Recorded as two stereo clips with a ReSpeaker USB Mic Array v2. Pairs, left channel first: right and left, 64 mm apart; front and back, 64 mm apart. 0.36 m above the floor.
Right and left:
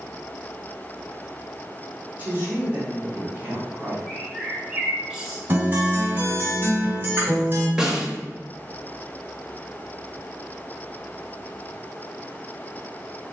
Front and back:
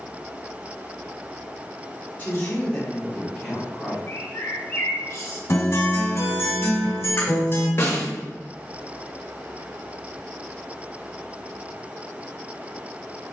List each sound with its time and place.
2.2 s a woman speaking: 45° left, 1.8 m; by 4.0 s 110° left, 1.6 m
4.1 s a bird: 15° left, 0.9 m
5.5 s a guitar: 35° left, 1.6 m
7.8 s a snare drum: 15° left, 1.0 m